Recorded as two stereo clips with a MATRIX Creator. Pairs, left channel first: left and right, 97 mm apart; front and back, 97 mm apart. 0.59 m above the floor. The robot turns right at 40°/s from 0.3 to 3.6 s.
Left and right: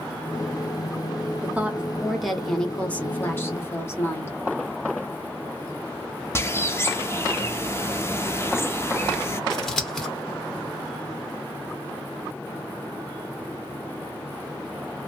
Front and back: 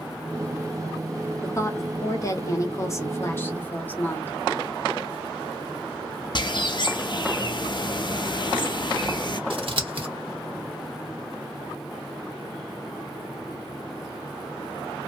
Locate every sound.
1.4 s a woman speaking: 35° right, 1.1 m; by 4.4 s 55° left, 1.1 m
6.3 s a bird: 30° left, 0.6 m
9.5 s scissors: 175° left, 1.3 m